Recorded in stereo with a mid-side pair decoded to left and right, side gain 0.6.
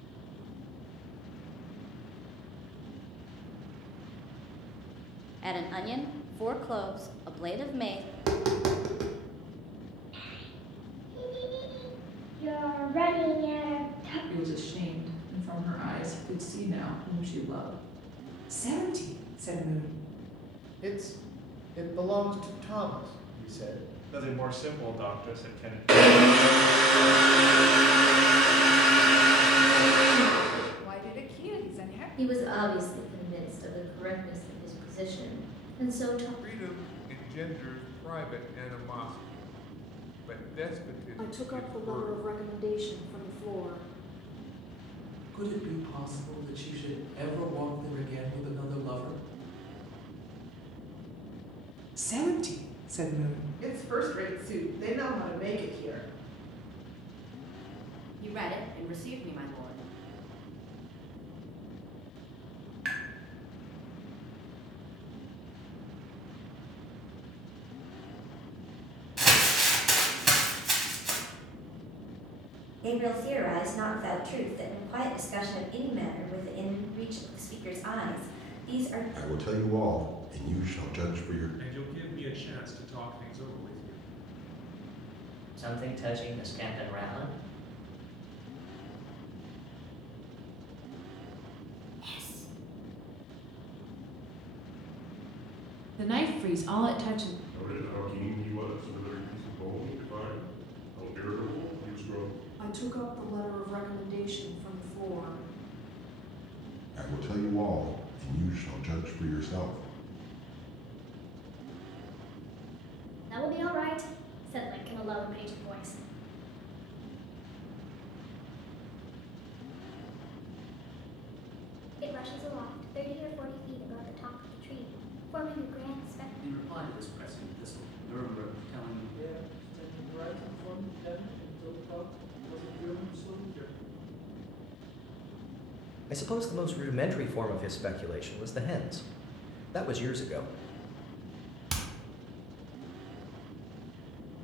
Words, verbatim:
Add an onion, four cloves, a blade of mace. You're running out of time. He was ashamed, and from her eyes he could see now whom she loved. Seventy, said Moon. It's, it belongs to Thomas, he said. Nothing more simple, Doctor, said Kenneth. Why did Akita? He's unhappy. He was obviously convinced of the correctness of his position, and so freedom engenders private animosity, but despotism. I took up the letter of recommendation from the floor. Could it be possible that she should ever walk there again with another lover? Seventy, said Moon. It's first-rate soup. They know how to make it here. You read it and received me, my lord. Gabriel theorized, not without truth, that in quiet discussion of any matter within reach of the speaker's eyes, these are... I will tell you all, and you shall judge for your... And you'll give me a chance to talk things over with you. Something touching the Scampin Round? Yes. The knife frees all it touches. Noted how keen he was with every piece of bone he defined, how irritable he was growing. I took up the letter of recommendation from the floor. I will tell you all, and you shall judge for yourself. That will be all right, said Link in a low and aged voice. It rushes aloft, thirty or forty feet above the top of the tree, forming a grand spectacle. In reply to this pressing epistle, Nuremberg telling me, yeah, taking right in front of them until the clock was a German soldier. I suppose the most rudimentary form of his speculation was the hens. That was years ago.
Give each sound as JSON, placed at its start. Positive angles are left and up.
{"t": 5.4, "sound": "a woman speaking", "azimuth_deg": -5, "distance_m": 0.5}
{"t": 8.1, "sound": "tapping", "azimuth_deg": -55, "distance_m": 0.7}
{"t": 10.1, "sound": "a child speaking", "azimuth_deg": -50, "distance_m": 1.2}
{"t": 14.3, "sound": "a woman speaking", "azimuth_deg": -60, "distance_m": 1.7}
{"t": 18.5, "sound": "a woman speaking", "azimuth_deg": -65, "distance_m": 1.2}
{"t": 20.8, "sound": "a man speaking", "azimuth_deg": -25, "distance_m": 1.2}
{"t": 24.1, "sound": "a man speaking", "azimuth_deg": -65, "distance_m": 0.9}
{"t": 25.9, "sound": "a blender", "azimuth_deg": -50, "distance_m": 1.0}
{"t": 30.8, "sound": "a woman speaking", "azimuth_deg": 55, "distance_m": 0.6}
{"t": 32.2, "sound": "a woman speaking", "azimuth_deg": -65, "distance_m": 1.4}
{"t": 36.4, "sound": "a man speaking", "azimuth_deg": 35, "distance_m": 0.6}
{"t": 41.2, "sound": "a woman speaking", "azimuth_deg": 10, "distance_m": 0.6}
{"t": 45.3, "sound": "a woman speaking", "azimuth_deg": -65, "distance_m": 2.0}
{"t": 52.0, "sound": "a woman speaking", "azimuth_deg": -25, "distance_m": 0.7}
{"t": 53.6, "sound": "a woman speaking", "azimuth_deg": -65, "distance_m": 2.0}
{"t": 58.2, "sound": "a woman speaking", "azimuth_deg": -55, "distance_m": 0.9}
{"t": 62.9, "sound": "tapping", "azimuth_deg": -55, "distance_m": 0.9}
{"t": 69.2, "sound": "crumpling", "azimuth_deg": -25, "distance_m": 1.5}
{"t": 72.8, "sound": "a woman speaking", "azimuth_deg": -65, "distance_m": 1.9}
{"t": 79.1, "sound": "a man speaking", "azimuth_deg": -30, "distance_m": 1.0}
{"t": 81.6, "sound": "a man speaking", "azimuth_deg": -20, "distance_m": 1.5}
{"t": 85.6, "sound": "a man speaking", "azimuth_deg": -40, "distance_m": 2.0}
{"t": 92.0, "sound": "whispering", "azimuth_deg": -35, "distance_m": 1.1}
{"t": 96.0, "sound": "a woman speaking", "azimuth_deg": -55, "distance_m": 0.8}
{"t": 97.4, "sound": "a man speaking", "azimuth_deg": -70, "distance_m": 1.8}
{"t": 102.6, "sound": "a woman speaking", "azimuth_deg": -65, "distance_m": 1.2}
{"t": 106.9, "sound": "a man speaking", "azimuth_deg": -10, "distance_m": 1.0}
{"t": 113.3, "sound": "a woman speaking", "azimuth_deg": -60, "distance_m": 1.0}
{"t": 122.0, "sound": "a woman speaking", "azimuth_deg": 35, "distance_m": 0.6}
{"t": 126.4, "sound": "a man speaking", "azimuth_deg": -55, "distance_m": 1.5}
{"t": 129.1, "sound": "a woman speaking", "azimuth_deg": -50, "distance_m": 1.1}
{"t": 136.1, "sound": "a man speaking", "azimuth_deg": 20, "distance_m": 0.6}
{"t": 141.7, "sound": "hammering", "azimuth_deg": -30, "distance_m": 0.9}